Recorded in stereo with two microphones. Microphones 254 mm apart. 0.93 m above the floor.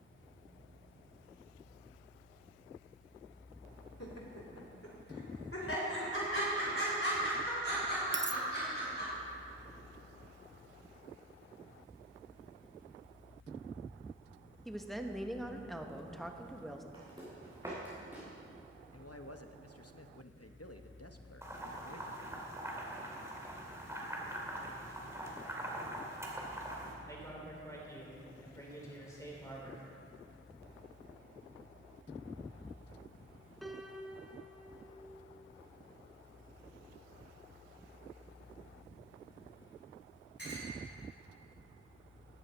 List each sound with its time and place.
4.0 s laughter: 75° left (ahead or behind), 2 m; by 9.1 s 40° left (ahead or behind), 5.5 m
8.1 s a dropped coin: 45° right (ahead or behind), 0.5 m
14.7 s a woman speaking: centre (ahead or behind), 1.1 m
16.9 s footsteps: 20° right (ahead or behind), 5 m; by 18.2 s 5° right (ahead or behind), 4.5 m
18.9 s a man speaking: 65° left (ahead or behind), 0.9 m
21.4 s boiling: 10° right (ahead or behind), 2.5 m
27.1 s a man speaking: 15° left (ahead or behind), 4 m
33.6 s a piano: centre (ahead or behind), 1.5 m
40.4 s a clink: 45° right (ahead or behind), 5.5 m